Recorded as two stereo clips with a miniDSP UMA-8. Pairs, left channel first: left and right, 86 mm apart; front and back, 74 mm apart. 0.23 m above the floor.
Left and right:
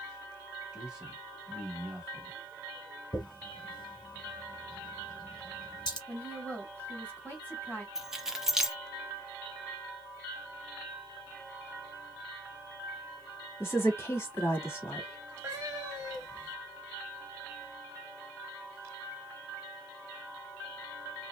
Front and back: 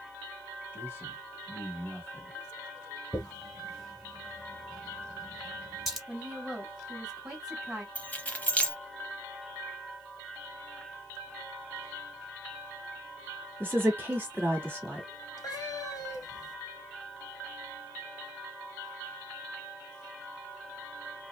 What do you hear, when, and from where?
0.7 s a man speaking: 20° right, 1.3 m
3.1 s a dropped coin: 90° left, 1.2 m
6.1 s a woman speaking: 115° left, 1.3 m
8.0 s keys jangling: 15° right, 0.6 m
13.6 s a woman speaking: 135° left, 1.3 m
15.4 s a cat meowing: 35° right, 1.4 m